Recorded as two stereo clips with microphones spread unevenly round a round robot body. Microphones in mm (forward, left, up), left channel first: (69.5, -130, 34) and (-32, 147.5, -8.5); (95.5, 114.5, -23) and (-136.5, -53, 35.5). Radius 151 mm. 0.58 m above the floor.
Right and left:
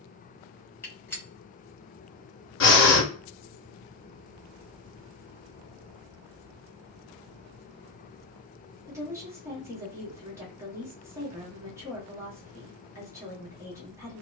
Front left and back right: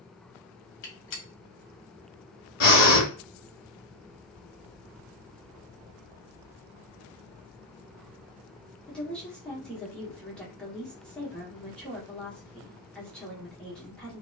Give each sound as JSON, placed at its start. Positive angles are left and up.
{"t": 0.8, "sound": "a gunshot", "azimuth_deg": 20, "distance_m": 1.1}
{"t": 2.6, "sound": "breathing", "azimuth_deg": -25, "distance_m": 1.3}
{"t": 8.9, "sound": "a woman speaking", "azimuth_deg": 80, "distance_m": 1.0}